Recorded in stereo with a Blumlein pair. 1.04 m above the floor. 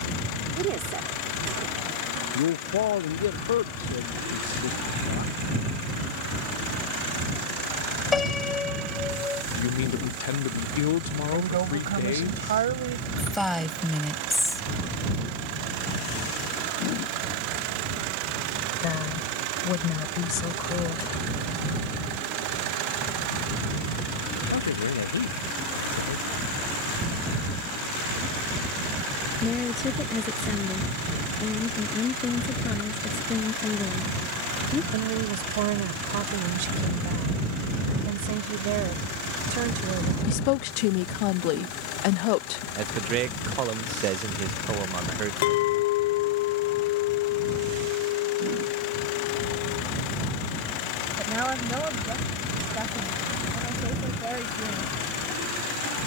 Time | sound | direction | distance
0.6 | a woman speaking | 40° right | ?
2.4 | a man speaking | 60° left | ?
8.1 | a piano | 15° left | ?
9.6 | a man speaking | 55° left | ?
11.3 | a woman speaking | 60° right | ?
13.2 | a woman speaking | 5° left | ?
18.8 | a woman speaking | 40° left | ?
24.4 | a man speaking | 70° left | ?
29.4 | a woman speaking | 20° left | ?
34.9 | a woman speaking | 50° right | ?
40.3 | a woman speaking | 45° left | ?
42.8 | a man speaking | 40° right | ?
45.4 | a clink | 50° left | ?
51.2 | a woman speaking | 10° right | ?